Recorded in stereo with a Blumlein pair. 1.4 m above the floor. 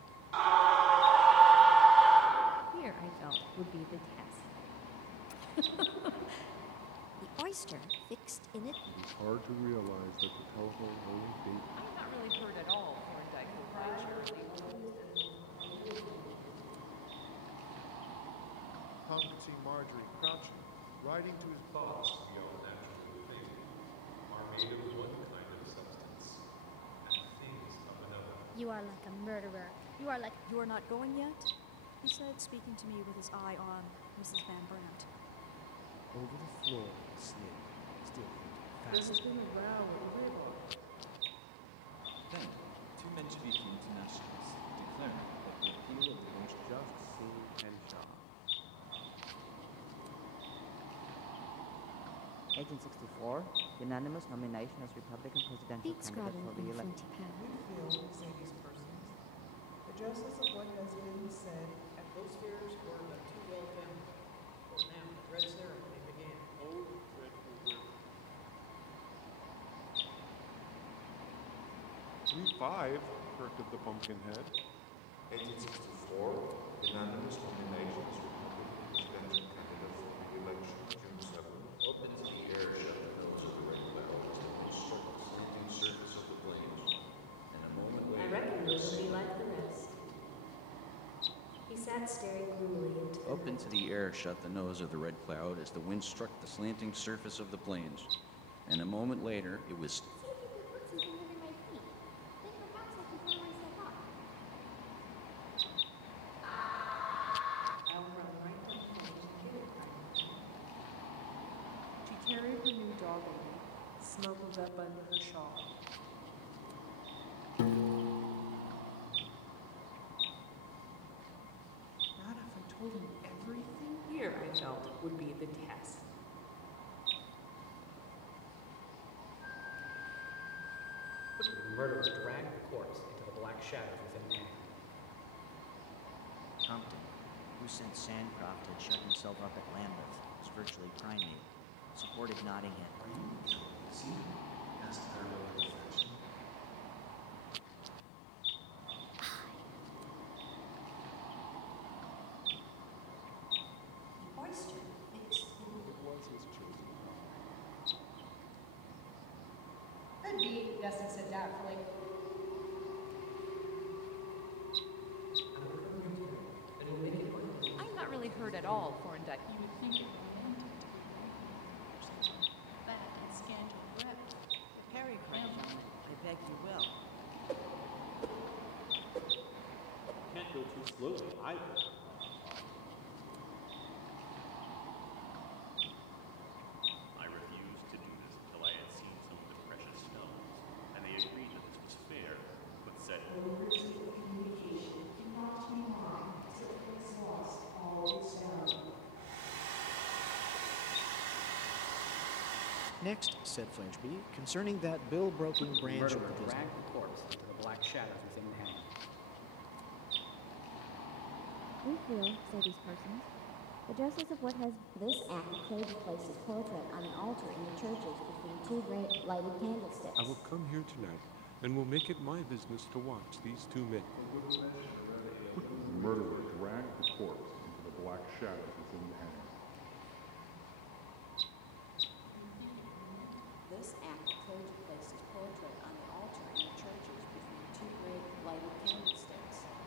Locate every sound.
0.3 s a scream: 35° right, 2 m; by 2.6 s straight ahead, 2.5 m
2.7 s a woman speaking: 25° left, 1.3 m
5.3 s a giggle: 45° left, 3 m
7.2 s a woman speaking: 25° left, 0.8 m
8.9 s a man speaking: 60° right, 0.6 m
11.8 s a woman speaking: 60° left, 2.5 m
13.4 s a woman speaking: 45° left, 9 m
19.1 s a man speaking: 65° left, 1.1 m
21.7 s a man speaking: 65° right, 5.5 m
28.5 s a woman speaking: straight ahead, 0.7 m
30.5 s a woman speaking: 60° left, 0.6 m
36.1 s a man speaking: 35° left, 1.1 m
38.9 s a woman speaking: 70° right, 1.7 m
42.3 s a man speaking: 55° right, 3 m
46.6 s a man speaking: 60° right, 0.8 m
52.6 s a man speaking: 5° right, 0.8 m
55.8 s a woman speaking: 15° left, 0.5 m
57.4 s a woman speaking: 20° left, 6 m
62.1 s a man speaking: 25° left, 6.5 m
66.6 s a man speaking: 25° right, 3 m
72.3 s a man speaking: 30° left, 1.8 m
75.3 s a man speaking: 50° left, 5.5 m
81.8 s a man speaking: 65° left, 6 m
88.2 s a woman speaking: 40° left, 5 m
93.3 s a man speaking: straight ahead, 1.3 m
100.1 s a woman speaking: 25° left, 3 m
106.4 s a scream: 25° left, 1.2 m
107.9 s a woman speaking: 65° right, 4 m
112.1 s a woman speaking: 50° right, 2.5 m
117.6 s a piano: 55° left, 1.5 m
122.2 s a woman speaking: 30° left, 2.5 m
124.1 s a woman speaking: 5° left, 5 m
129.4 s a flute: 15° left, 0.7 m
131.4 s a man speaking: 30° left, 6 m
136.7 s a man speaking: 50° left, 1.6 m
143.0 s a man speaking: 25° right, 10 m
149.2 s whispering: 45° right, 0.6 m
154.2 s a woman speaking: 15° left, 10 m
155.8 s a man speaking: 50° left, 1.4 m
160.2 s a woman speaking: 5° right, 9 m
161.9 s a ringtone: straight ahead, 7 m
165.5 s a man speaking: 60° left, 6.5 m
167.8 s a woman speaking: 20° left, 1.8 m
169.5 s a woman speaking: 65° left, 3 m
174.9 s a woman speaking: 60° right, 1.2 m
177.5 s a whoosh: 25° right, 3 m
180.2 s a man speaking: 25° left, 3 m
187.2 s a man speaking: 60° right, 3 m
193.3 s a woman speaking: 60° left, 9 m
199.2 s a hair dryer: 55° right, 2 m
203.0 s a man speaking: 15° left, 0.7 m
205.6 s a man speaking: 55° left, 2.5 m
211.8 s a woman speaking: 35° right, 0.5 m
214.9 s a woman speaking: 5° right, 2.5 m
220.2 s a man speaking: 45° right, 0.6 m
224.1 s a man speaking: 65° left, 2.5 m
225.6 s a man speaking: 35° right, 2.0 m
232.2 s a woman speaking: 70° left, 4.5 m
233.6 s a woman speaking: 40° left, 3 m